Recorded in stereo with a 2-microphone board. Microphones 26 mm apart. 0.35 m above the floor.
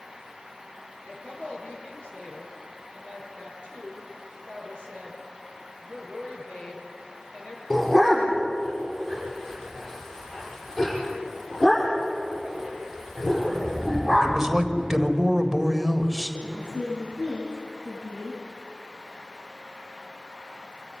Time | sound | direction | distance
1.1 | a woman speaking | 55° left (ahead or behind) | 7 m
7.7 | a dog barking | 25° left (ahead or behind) | 6 m
14.2 | a man speaking | 15° right (ahead or behind) | 1.8 m
16.4 | a woman speaking | 65° left (ahead or behind) | 8 m